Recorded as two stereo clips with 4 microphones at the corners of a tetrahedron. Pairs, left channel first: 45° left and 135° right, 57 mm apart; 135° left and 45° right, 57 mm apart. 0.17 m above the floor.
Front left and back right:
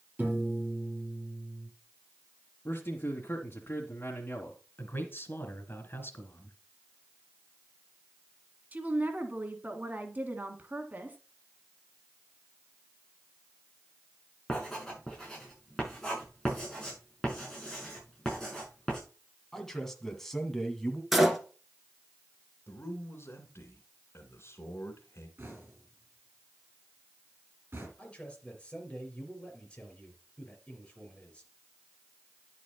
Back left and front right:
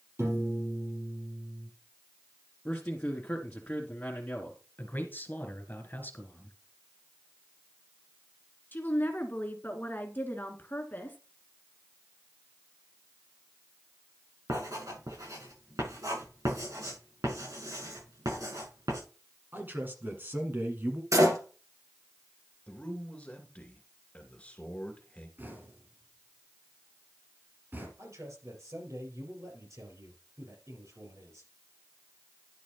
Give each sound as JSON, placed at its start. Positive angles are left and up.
{"t": 0.2, "sound": "a piano", "azimuth_deg": -75, "distance_m": 4.5}
{"t": 2.6, "sound": "a man speaking", "azimuth_deg": 75, "distance_m": 1.5}
{"t": 4.8, "sound": "a man speaking", "azimuth_deg": 90, "distance_m": 1.9}
{"t": 8.7, "sound": "a woman speaking", "azimuth_deg": 175, "distance_m": 1.6}
{"t": 14.5, "sound": "writing", "azimuth_deg": -35, "distance_m": 6.5}
{"t": 19.5, "sound": "a man speaking", "azimuth_deg": -35, "distance_m": 1.8}
{"t": 21.1, "sound": "a door slam", "azimuth_deg": -45, "distance_m": 1.9}
{"t": 22.7, "sound": "a man speaking", "azimuth_deg": 75, "distance_m": 2.0}
{"t": 25.4, "sound": "knocking", "azimuth_deg": -90, "distance_m": 3.0}
{"t": 28.0, "sound": "a man speaking", "azimuth_deg": -25, "distance_m": 4.0}